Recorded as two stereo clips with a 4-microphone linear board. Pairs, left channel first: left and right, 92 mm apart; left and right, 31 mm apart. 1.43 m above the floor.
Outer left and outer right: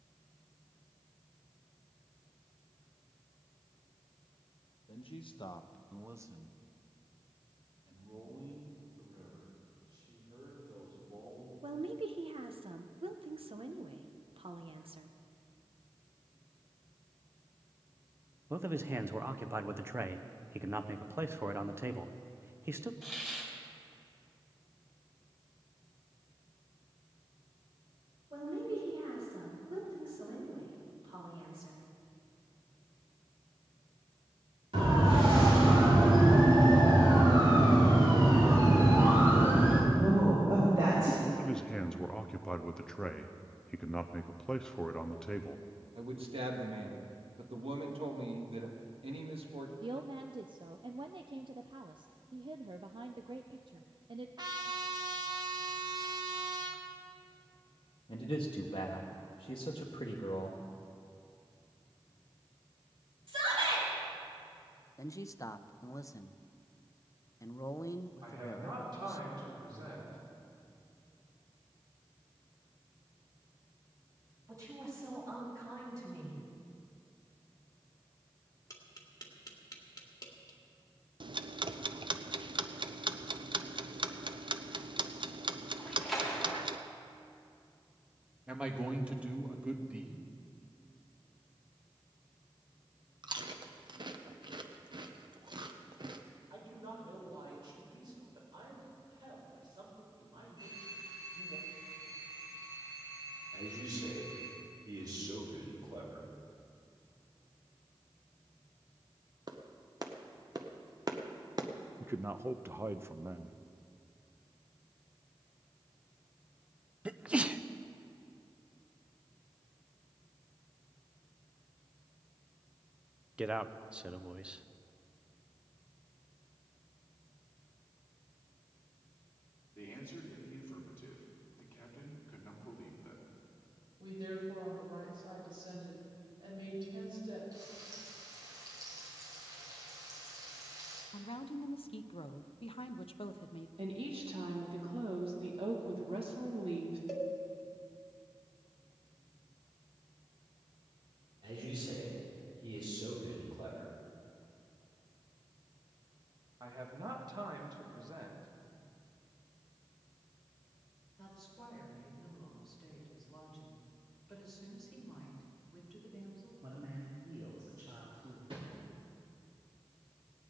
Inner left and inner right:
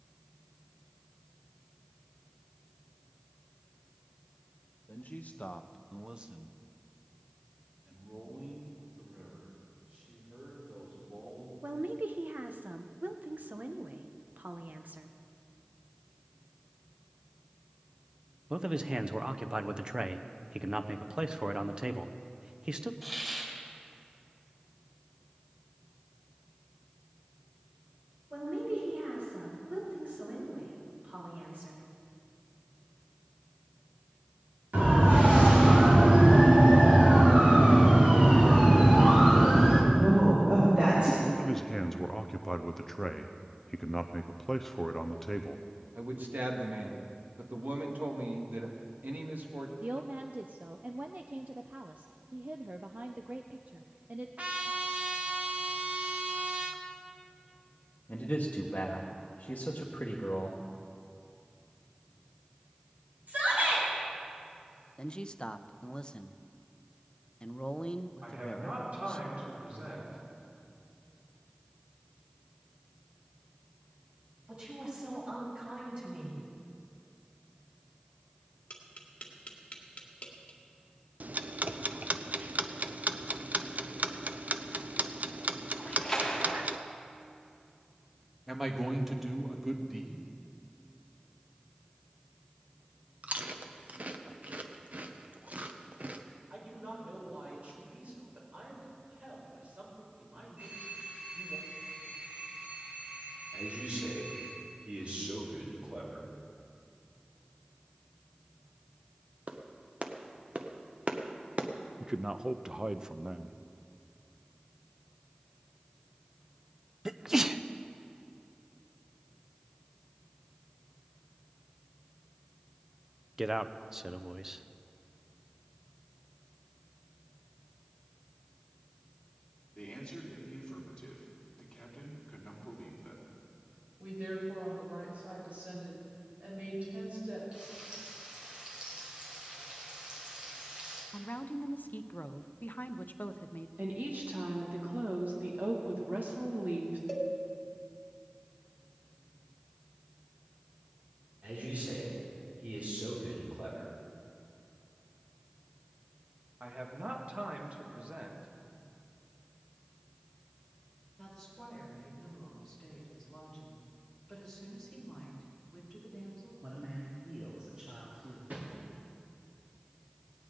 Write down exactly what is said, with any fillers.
Then she stopped and listened, and rolling the river, she heard those bold... Well, maybe he has some. We'll think so anyway, Polly answered. Both of his hands were occupied with the tray. He could not make a place for it on the table. He stood... Well, maybe he has some. We'll think so anyway, Polly answered. Both of his hands were occupied with the tray. He could not make a place for it on the table. I would stab the man, but the woman told me that if any misfortune... The old man did so, and when they came to the palace, he hid her behind the great picture, and it... And it is too bad. She is such a pretty girl. Stop it! Then she stopped and listened, and rolling with the river... I have not time to present. But you were so unkind to me. Am I going to do a good deed? I do not know why it should be so, but I am compelled by something in my nature. You will... As you say, he is so good and clever. He could not hope to hide from them. Get out, said a voice. They answered in the affirmative. The captain could not believe them. We therefore on the right side descended and made ten steps. And rounding the mesquite grove, behind which both had made... And each time at the close, the oak with wrestling leaves... As you say, he is so good and clever. I have not time to present. Now the squire made no long stay at his lodging, but as soon as he might, went to the damsel. When a man heals a child's wound.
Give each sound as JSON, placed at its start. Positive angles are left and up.
{"t": 4.9, "sound": "a man speaking", "side_deg": 80, "distance_m": 1.2}
{"t": 11.6, "sound": "a woman speaking", "side_deg": -80, "distance_m": 0.9}
{"t": 18.5, "sound": "a man speaking", "side_deg": -25, "distance_m": 0.8}
{"t": 23.0, "sound": "a hiss", "side_deg": -5, "distance_m": 2.5}
{"t": 28.3, "sound": "a woman speaking", "side_deg": -70, "distance_m": 5.0}
{"t": 34.7, "sound": "a siren", "side_deg": -80, "distance_m": 5.5}
{"t": 39.9, "sound": "a woman speaking", "side_deg": -45, "distance_m": 3.0}
{"t": 41.2, "sound": "a man speaking", "side_deg": 10, "distance_m": 0.6}
{"t": 46.0, "sound": "a man speaking", "side_deg": -85, "distance_m": 1.7}
{"t": 49.8, "sound": "a woman speaking", "side_deg": -60, "distance_m": 0.6}
{"t": 54.4, "sound": "a trumpet", "side_deg": -50, "distance_m": 1.2}
{"t": 58.1, "sound": "a man speaking", "side_deg": 55, "distance_m": 1.1}
{"t": 63.3, "sound": "a shout", "side_deg": -75, "distance_m": 6.0}
{"t": 65.0, "sound": "a man speaking", "side_deg": 35, "distance_m": 0.6}
{"t": 68.2, "sound": "a man speaking", "side_deg": -55, "distance_m": 5.0}
{"t": 74.5, "sound": "a woman speaking", "side_deg": -35, "distance_m": 7.0}
{"t": 78.7, "sound": "tapping", "side_deg": 40, "distance_m": 1.9}
{"t": 81.2, "sound": "ticking", "side_deg": -60, "distance_m": 0.5}
{"t": 85.8, "sound": "a splash", "side_deg": 0, "distance_m": 3.0}
{"t": 88.5, "sound": "a man speaking", "side_deg": -15, "distance_m": 1.6}
{"t": 93.2, "sound": "chewing", "side_deg": -55, "distance_m": 0.9}
{"t": 96.5, "sound": "a man speaking", "side_deg": -55, "distance_m": 4.5}
{"t": 100.6, "sound": "a phone ringing", "side_deg": -45, "distance_m": 4.5}
{"t": 103.5, "sound": "a man speaking", "side_deg": -45, "distance_m": 3.5}
{"t": 109.5, "sound": "a clap", "side_deg": -45, "distance_m": 0.9}
{"t": 112.0, "sound": "a man speaking", "side_deg": -25, "distance_m": 0.7}
{"t": 117.0, "sound": "a sneeze", "side_deg": -15, "distance_m": 0.6}
{"t": 123.4, "sound": "a man speaking", "side_deg": -10, "distance_m": 0.6}
{"t": 129.8, "sound": "a man speaking", "side_deg": 25, "distance_m": 4.0}
{"t": 134.0, "sound": "a woman speaking", "side_deg": -60, "distance_m": 5.5}
{"t": 137.5, "sound": "frying", "side_deg": -40, "distance_m": 5.0}
{"t": 141.1, "sound": "a woman speaking", "side_deg": 85, "distance_m": 0.6}
{"t": 143.8, "sound": "a woman speaking", "side_deg": -85, "distance_m": 1.9}
{"t": 147.1, "sound": "a cowbell", "side_deg": 0, "distance_m": 1.8}
{"t": 151.4, "sound": "a man speaking", "side_deg": -60, "distance_m": 5.5}
{"t": 156.6, "sound": "a man speaking", "side_deg": -45, "distance_m": 1.9}
{"t": 161.2, "sound": "a woman speaking", "side_deg": 0, "distance_m": 5.5}
{"t": 166.6, "sound": "a man speaking", "side_deg": -35, "distance_m": 2.5}
{"t": 168.5, "sound": "a whoosh", "side_deg": -65, "distance_m": 3.5}